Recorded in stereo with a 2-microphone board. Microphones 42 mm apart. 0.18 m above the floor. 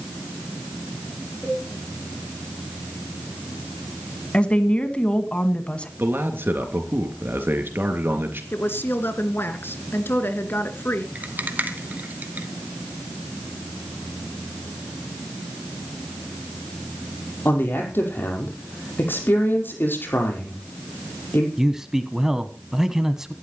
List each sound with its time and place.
1.4 s a cowbell: 10° right (ahead or behind), 8.5 m
4.3 s a woman speaking: 25° left (ahead or behind), 1.7 m
6.0 s a man speaking: 60° right (ahead or behind), 3 m
8.5 s a woman speaking: 60° left (ahead or behind), 2.5 m
11.2 s a rattle: 45° right (ahead or behind), 1.5 m
17.4 s a man speaking: 55° left (ahead or behind), 5.5 m
21.6 s a man speaking: 10° right (ahead or behind), 1.2 m